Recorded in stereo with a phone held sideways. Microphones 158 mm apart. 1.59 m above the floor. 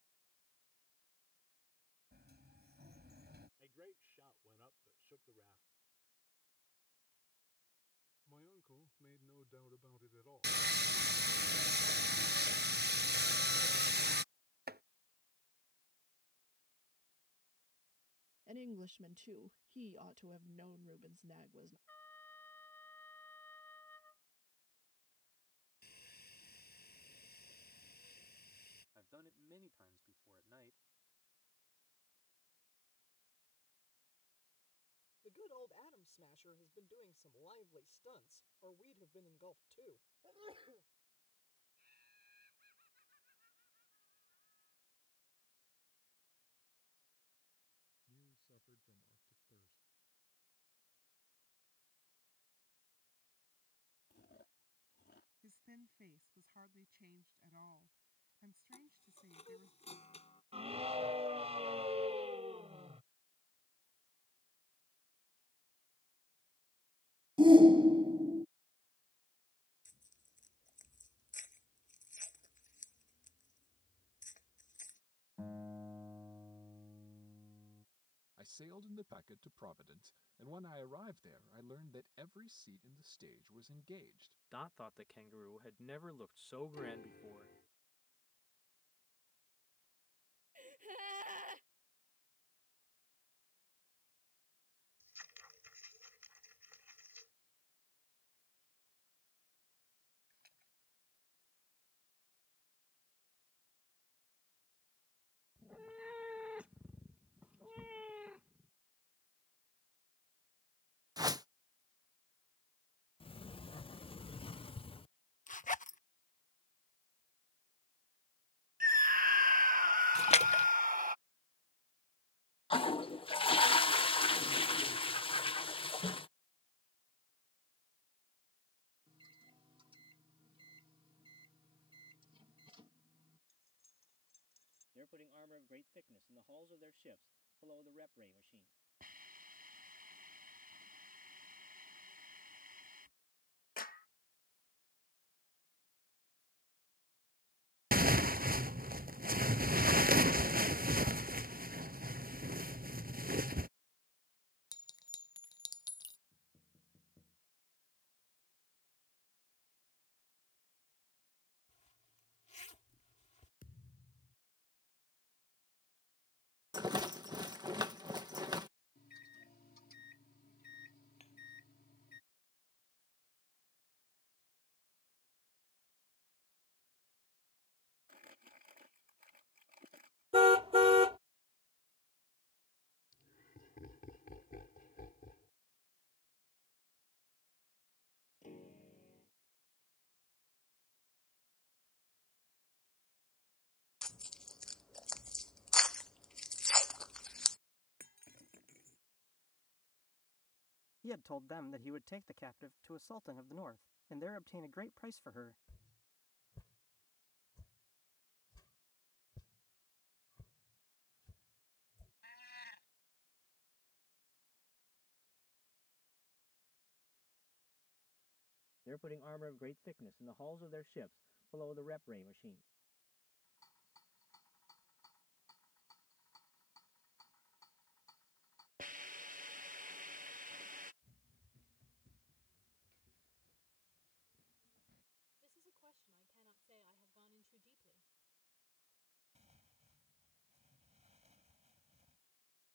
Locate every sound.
2.1 s a sliding door: 75° right (ahead or behind)
3.6 s a man speaking: 10° right (ahead or behind)
8.3 s a man speaking: 10° left (ahead or behind)
10.4 s sawing: 80° right
14.7 s chopping: 70° right (ahead or behind)
18.5 s a woman speaking: 45° right (ahead or behind)
21.9 s a trumpet: 10° left (ahead or behind)
25.8 s sawing: 70° left (ahead or behind)
28.9 s a man speaking: 20° right (ahead or behind)
35.2 s a woman speaking: 40° left (ahead or behind)
40.2 s a sneeze: 35° right (ahead or behind)
41.8 s laughter: 70° right (ahead or behind)
48.1 s a man speaking: 70° left (ahead or behind)
54.1 s chewing: 85° left
55.4 s a woman speaking: 65° right (ahead or behind)
58.7 s a chime: 40° left (ahead or behind)
60.5 s a scream: 35° right (ahead or behind)
67.4 s a shout: 30° right (ahead or behind)
69.8 s tearing paper: 50° left (ahead or behind)
75.4 s a guitar: 10° right (ahead or behind)
78.4 s a man speaking: 25° right (ahead or behind)
84.5 s a man speaking: centre (ahead or behind)
86.7 s a piano: 75° left (ahead or behind)
90.5 s a gasp: 50° right (ahead or behind)
95.0 s scissors: 10° right (ahead or behind)
100.3 s a splash: 70° right (ahead or behind)
105.6 s a cat meowing: 5° right (ahead or behind)
111.2 s a whoosh: 20° right (ahead or behind)
113.2 s a sliding door: 35° left (ahead or behind)
115.5 s a zipper: 50° left (ahead or behind)
118.8 s a scream: 55° right (ahead or behind)
120.2 s a splash: 40° left (ahead or behind)
122.7 s a toilet flushing: 35° left (ahead or behind)
129.1 s a microwave: 30° right (ahead or behind)
133.5 s cutlery clinking: 40° left (ahead or behind)
134.9 s a man speaking: 50° right (ahead or behind)
139.0 s a hiss: 55° right (ahead or behind)
143.8 s a clap: 60° left (ahead or behind)
147.9 s tearing paper: 60° right (ahead or behind)
154.7 s a clink: 25° left (ahead or behind)
156.3 s knocking: 10° right (ahead or behind)
161.7 s a zipper: 45° left (ahead or behind)
163.6 s a thud: 55° left (ahead or behind)
166.7 s a rattle: 25° right (ahead or behind)
168.9 s a microwave: 65° left (ahead or behind)
171.2 s tapping: 40° left (ahead or behind)
178.1 s crumpling: 55° right (ahead or behind)
180.3 s a car horn: 35° right (ahead or behind)
183.1 s laughter: 60° left (ahead or behind)
188.4 s a piano: 50° left (ahead or behind)
194.0 s tearing paper: 5° left (ahead or behind)
198.0 s breaking glass: 60° right (ahead or behind)
201.0 s a man speaking: 20° left (ahead or behind)
205.7 s a whoosh: 25° left (ahead or behind)
212.2 s a cat meowing: 75° left (ahead or behind)
218.9 s a man speaking: 15° left (ahead or behind)
223.4 s a rattle: 20° left (ahead or behind)
228.8 s a hiss: 55° right (ahead or behind)
231.0 s running footsteps: 80° right
235.4 s a woman speaking: 40° right (ahead or behind)
239.3 s tearing paper: 40° right (ahead or behind)